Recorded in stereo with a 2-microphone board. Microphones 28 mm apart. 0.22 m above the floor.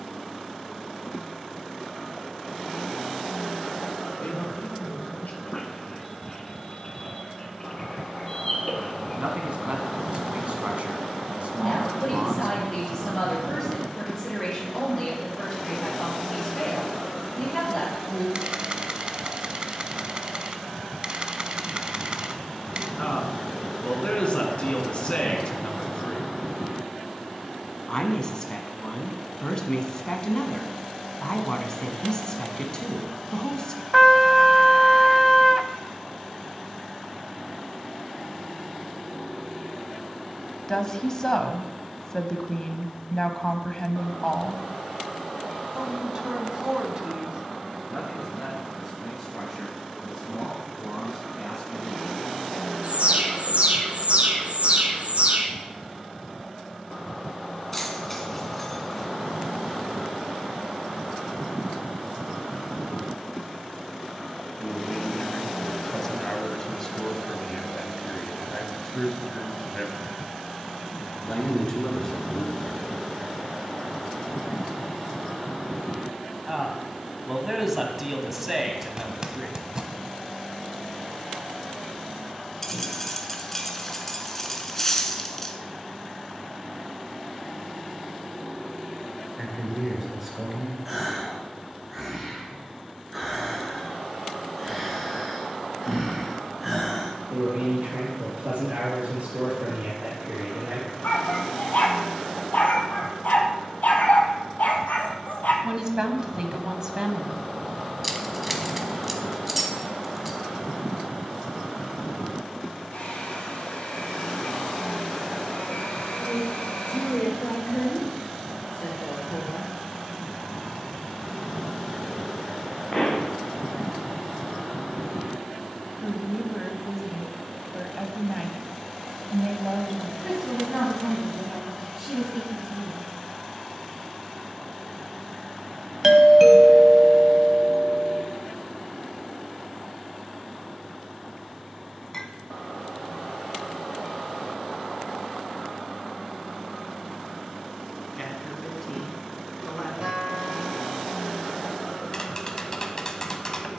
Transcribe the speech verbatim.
Nothing is cut from this complete structure. Now, Small putting bonds. aside leave to some other person for consideration only if the first three hypotheses fail, we have left clue Ah, well, there is a deal to say to number three. I may suspect one. First may suspect another. Bywater said he suspected two. The whole s- Does he so? Said the queen, now comprehending all. Undeterred Nothing is left of this great structure but a small bronze bas relief that We will be entering the pleasant hours in store for me at that period. I prefer the term never. Finding the two lovers have clue. Ah, well, there is a deal to say to number three. After years of skulking, there will be any tranquil, pleasant hours in store for me at that period, and I. One is bound to think of one's family. Is Julia Thorncurtain? Said Belcour. For we were visited her every night, and they loved one. Crystal was not attending to him. She was speaking to me. Chapter fifteen. The Letter.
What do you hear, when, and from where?
4.1 s a man speaking: 65° left (ahead or behind), 4 m; by 5.3 s 75° left (ahead or behind), 4 m
5.5 s a squeak: 25° left (ahead or behind), 1.6 m
9.2 s a man speaking: 50° right (ahead or behind), 1.5 m
11.6 s a woman speaking: 10° left (ahead or behind), 5 m
18.4 s a camera shutter: 35° right (ahead or behind), 0.6 m
23.0 s a man speaking: 40° left (ahead or behind), 2.5 m
27.9 s a woman speaking: 30° left (ahead or behind), 1.5 m
33.9 s a trumpet: 5° right (ahead or behind), 0.5 m
40.7 s a woman speaking: 25° left (ahead or behind), 1.0 m
45.7 s a woman speaking: 30° right (ahead or behind), 1.4 m
47.9 s a man speaking: 15° right (ahead or behind), 4.5 m
52.8 s an alarm: 60° right (ahead or behind), 1.5 m
57.7 s keys jangling: 10° left (ahead or behind), 1.8 m
64.6 s a man speaking: 20° left (ahead or behind), 1.3 m
71.3 s a man speaking: 25° left (ahead or behind), 3 m
76.5 s a man speaking: 10° right (ahead or behind), 1.4 m
78.8 s a zipper: 25° right (ahead or behind), 0.8 m
82.6 s a dropped coin: 15° left (ahead or behind), 1.3 m
89.4 s a man speaking: 10° right (ahead or behind), 3 m
90.8 s a gasp: 5° right (ahead or behind), 2.5 m
97.3 s a man speaking: 70° right (ahead or behind), 4 m
101.0 s a dog barking: 70° left (ahead or behind), 1.5 m
105.6 s a woman speaking: 25° right (ahead or behind), 1.2 m
108.0 s keys jangling: 5° right (ahead or behind), 1.1 m
112.9 s a hair dryer: 70° left (ahead or behind), 3 m
116.2 s a woman speaking: 65° left (ahead or behind), 4 m
122.9 s a pop: 20° left (ahead or behind), 3.5 m
126.0 s a woman speaking: centre (ahead or behind), 1.4 m
130.2 s a woman speaking: 5° right (ahead or behind), 1.8 m
136.0 s a doorbell: 15° right (ahead or behind), 1.5 m
142.1 s a clink: 20° left (ahead or behind), 0.9 m
148.2 s a man speaking: 10° left (ahead or behind), 2.5 m
150.0 s a guitar: 40° right (ahead or behind), 3.5 m
152.1 s tapping: 25° left (ahead or behind), 1.3 m